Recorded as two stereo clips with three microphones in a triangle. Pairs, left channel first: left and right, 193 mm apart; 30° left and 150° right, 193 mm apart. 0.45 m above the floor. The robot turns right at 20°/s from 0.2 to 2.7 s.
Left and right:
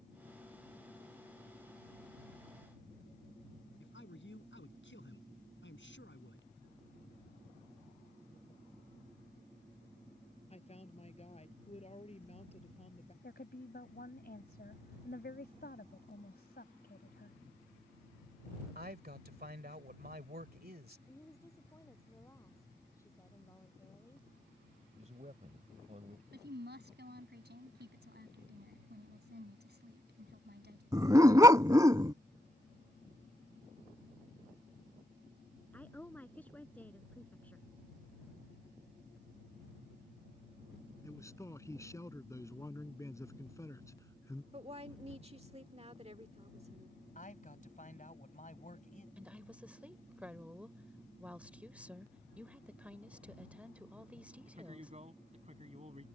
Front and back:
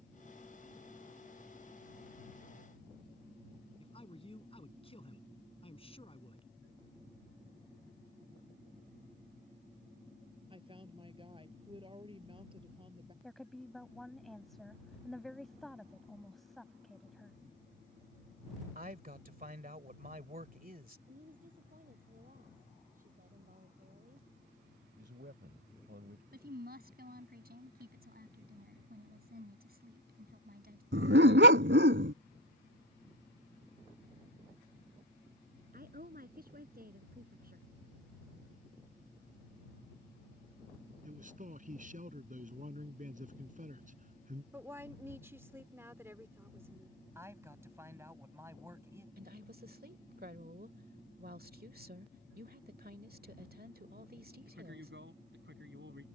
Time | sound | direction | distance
3.8 | a man speaking | 90° left | ?
10.5 | a woman speaking | 145° left | ?
13.2 | a woman speaking | 120° left | ?
18.8 | a man speaking | 115° right | ?
21.1 | a woman speaking | 165° left | ?
25.0 | a man speaking | 135° right | ?
26.3 | a woman speaking | 115° right | ?
30.9 | a dog barking | 165° right | ?
35.7 | a woman speaking | 170° left | ?
41.0 | a man speaking | 165° left | ?
44.5 | a woman speaking | 80° right | ?
47.1 | a man speaking | 135° left | ?
49.2 | a woman speaking | 175° right | ?
54.5 | a man speaking | 145° right | ?